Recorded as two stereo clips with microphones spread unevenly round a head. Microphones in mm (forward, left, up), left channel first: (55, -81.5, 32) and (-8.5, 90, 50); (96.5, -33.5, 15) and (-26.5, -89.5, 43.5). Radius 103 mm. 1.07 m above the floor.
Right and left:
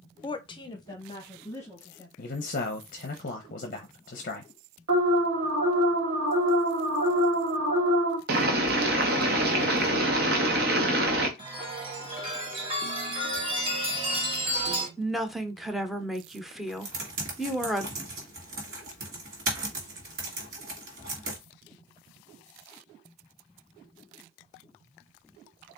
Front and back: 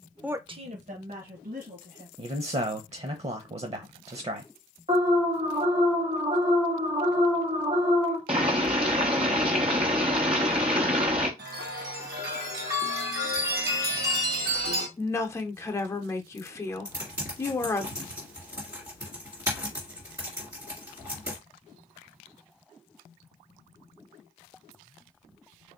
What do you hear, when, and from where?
0.2 s a woman speaking: 55° right, 0.5 m; by 2.1 s 145° right, 2.5 m
2.2 s a man speaking: 110° right, 0.6 m
4.9 s an alarm: 140° left, 1.7 m
8.3 s boiling: 145° left, 0.7 m
11.4 s a chime: 175° left, 1.1 m
15.0 s a woman speaking: 10° left, 0.7 m
16.9 s typing on a keyboard: 140° left, 1.6 m